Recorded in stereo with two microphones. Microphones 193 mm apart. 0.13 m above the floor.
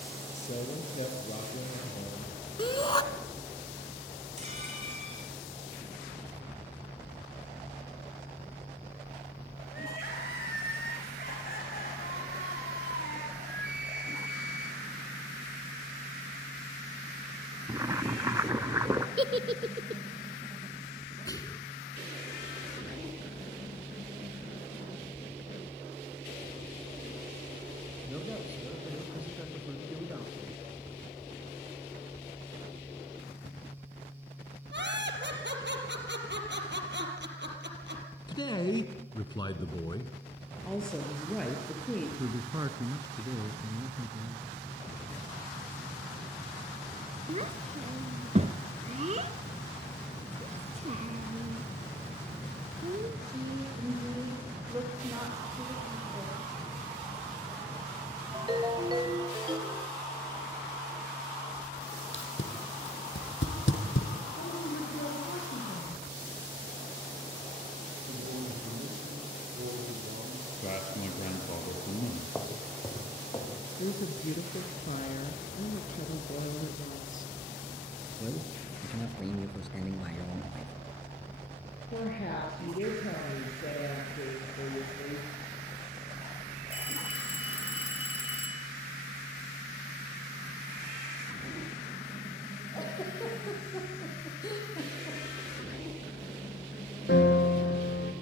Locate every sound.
0.3 s a man speaking: 35° left (ahead or behind), 2.5 m
2.6 s a shout: 25° left (ahead or behind), 1.5 m
4.4 s dishes clattering: 35° right (ahead or behind), 6.5 m
9.7 s crying: 50° left (ahead or behind), 6 m
13.4 s a flute: 60° right (ahead or behind), 1.1 m
17.7 s boiling: 20° right (ahead or behind), 0.8 m
19.2 s a giggle: 30° right (ahead or behind), 0.6 m
21.3 s whispering: 20° left (ahead or behind), 1.2 m
28.0 s a man speaking: 10° right (ahead or behind), 4 m
34.7 s laughter: 65° right (ahead or behind), 4 m
38.3 s a man speaking: 25° left (ahead or behind), 1.4 m
40.6 s a woman speaking: 5° left (ahead or behind), 3 m
42.2 s a man speaking: 20° right (ahead or behind), 1.1 m
47.3 s a child speaking: 35° right (ahead or behind), 0.9 m
53.3 s a woman speaking: 20° right (ahead or behind), 8.5 m
58.3 s a ringtone: 20° right (ahead or behind), 2 m
62.1 s tape being pulled: 75° left (ahead or behind), 3.5 m
64.3 s a woman speaking: 80° left, 6.5 m
68.1 s a man speaking: 70° right (ahead or behind), 6 m
70.6 s a man speaking: 40° left (ahead or behind), 3 m
72.3 s footsteps: 10° left (ahead or behind), 3.5 m; by 73.5 s 30° left (ahead or behind), 4.5 m
73.8 s a woman speaking: 45° left (ahead or behind), 1.5 m
78.2 s a man speaking: centre (ahead or behind), 2.0 m
81.9 s a woman speaking: 50° left (ahead or behind), 3 m
86.7 s a phone ringing: 30° left (ahead or behind), 1.8 m
92.7 s a giggle: 20° left (ahead or behind), 5.5 m
97.1 s a piano: 65° left (ahead or behind), 2.5 m